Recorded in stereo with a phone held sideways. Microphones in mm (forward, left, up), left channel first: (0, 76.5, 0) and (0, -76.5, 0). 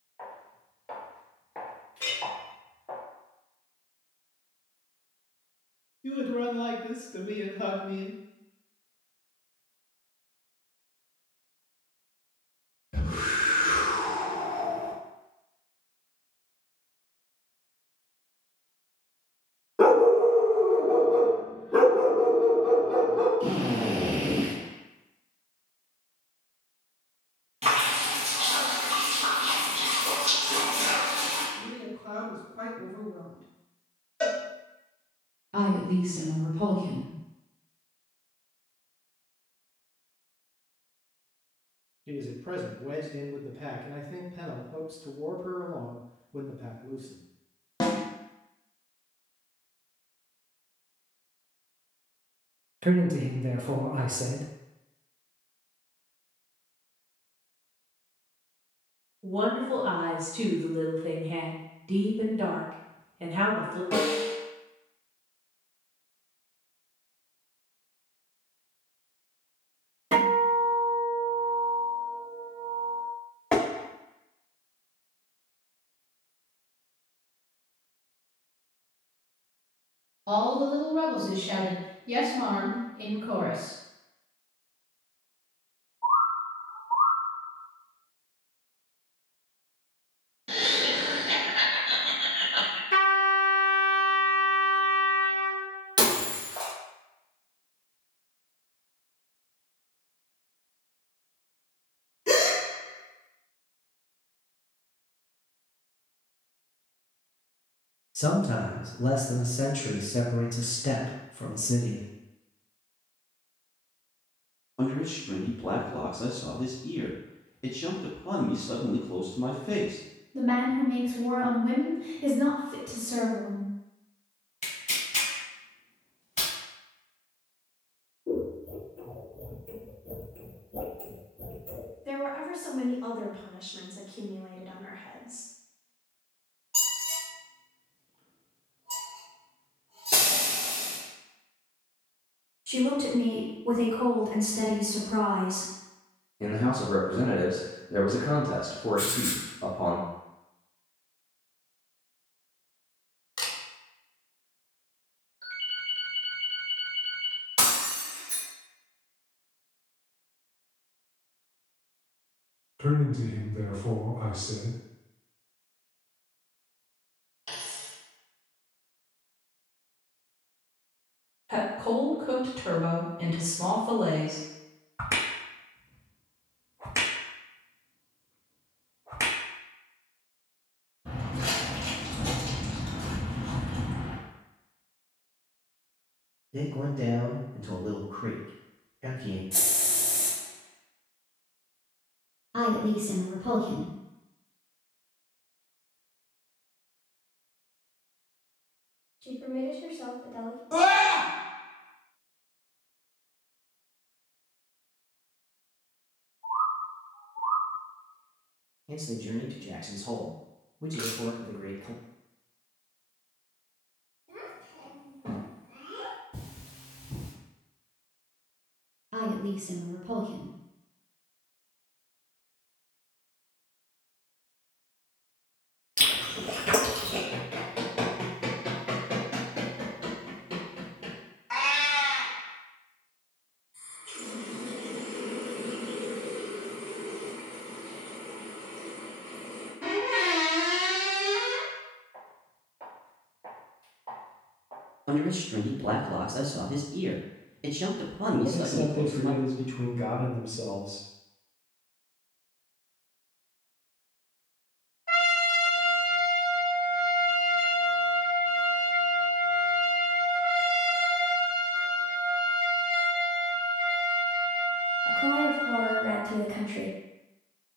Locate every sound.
0.2 s footsteps: 10° left (ahead or behind), 1.7 m; by 3.0 s 25° right (ahead or behind), 1.3 m
2.0 s a clink: 15° left (ahead or behind), 0.9 m
6.0 s a man speaking: 60° left (ahead or behind), 0.6 m
12.9 s a whoosh: 70° left (ahead or behind), 0.6 m
19.8 s a dog barking: centre (ahead or behind), 0.8 m
23.4 s a drill: 35° right (ahead or behind), 1.2 m
27.6 s dripping: 45° right (ahead or behind), 0.7 m
31.6 s a woman speaking: 55° right (ahead or behind), 1.7 m
34.2 s a cowbell: 10° left (ahead or behind), 0.7 m
35.5 s a woman speaking: 75° right (ahead or behind), 1.1 m
42.1 s a man speaking: 45° right (ahead or behind), 0.9 m
47.8 s a snare drum: 25° left (ahead or behind), 0.6 m
52.8 s a man speaking: 60° right (ahead or behind), 0.6 m
59.2 s a woman speaking: 45° right (ahead or behind), 0.9 m
63.9 s a snare drum: 15° left (ahead or behind), 1.6 m
70.1 s a guitar: 50° right (ahead or behind), 1.7 m
73.5 s tapping: 5° left (ahead or behind), 0.8 m
80.3 s a woman speaking: 75° right (ahead or behind), 1.0 m
86.0 s a bird: 40° left (ahead or behind), 0.8 m
90.5 s laughter: 40° right (ahead or behind), 0.7 m
92.9 s a trumpet: 60° left (ahead or behind), 0.6 m
96.0 s breaking glass: 30° right (ahead or behind), 0.8 m
102.3 s a gasp: 50° left (ahead or behind), 0.8 m
108.2 s a man speaking: 55° left (ahead or behind), 0.6 m
114.8 s a man speaking: 20° left (ahead or behind), 0.6 m
120.3 s a woman speaking: 50° right (ahead or behind), 1.6 m
124.6 s tearing paper: 50° left (ahead or behind), 0.8 m
128.3 s scissors: 35° right (ahead or behind), 1.7 m
132.1 s a woman speaking: 5° right (ahead or behind), 1.4 m
136.7 s a squeak: 40° right (ahead or behind), 0.6 m
140.1 s frying: 80° right, 1.1 m
142.7 s a woman speaking: 70° right (ahead or behind), 1.2 m
146.4 s a man speaking: 30° left (ahead or behind), 0.6 m
149.0 s writing: 15° left (ahead or behind), 0.7 m
153.4 s a camera shutter: 25° left (ahead or behind), 0.5 m
155.4 s a ringtone: 70° right (ahead or behind), 0.7 m
157.6 s breaking glass: 40° right (ahead or behind), 1.1 m
162.8 s a man speaking: 40° right (ahead or behind), 1.6 m
167.5 s a dropped coin: 40° right (ahead or behind), 2.0 m
171.5 s a woman speaking: 45° right (ahead or behind), 1.7 m
175.0 s a crack: 20° right (ahead or behind), 0.5 m
181.1 s footsteps: 10° right (ahead or behind), 1.8 m; by 184.2 s 50° right (ahead or behind), 1.8 m
186.5 s a man speaking: 65° right (ahead or behind), 0.9 m
189.5 s a hiss: 5° left (ahead or behind), 1.0 m
192.5 s a woman speaking: 35° right (ahead or behind), 1.6 m
199.2 s a woman speaking: 10° left (ahead or behind), 1.5 m
200.7 s a scream: centre (ahead or behind), 1.5 m
206.4 s a bird: 40° right (ahead or behind), 1.8 m
208.9 s a man speaking: 25° right (ahead or behind), 0.9 m
210.9 s crushing: 80° right, 0.8 m
214.3 s a child speaking: 45° right (ahead or behind), 1.7 m
216.3 s cutlery clinking: 35° right (ahead or behind), 1.8 m
219.1 s a woman speaking: 55° right (ahead or behind), 0.5 m
226.0 s chewing: 60° right (ahead or behind), 0.8 m
227.3 s running footsteps: 15° left (ahead or behind), 1.9 m; by 231.2 s 45° right (ahead or behind), 1.6 m
231.5 s a cat meowing: centre (ahead or behind), 1.1 m
233.7 s a running tap: 45° right (ahead or behind), 1.8 m
239.8 s a squeak: 10° right (ahead or behind), 0.9 m
242.1 s footsteps: 5° right (ahead or behind), 1.5 m; by 244.8 s 40° right (ahead or behind), 1.8 m
245.1 s a man speaking: 75° right (ahead or behind), 0.6 m
248.3 s a man speaking: 50° left (ahead or behind), 0.8 m
255.1 s a trumpet: 70° left (ahead or behind), 0.6 m
260.4 s a trumpet: 30° right (ahead or behind), 0.8 m
265.1 s a woman speaking: 60° right (ahead or behind), 1.5 m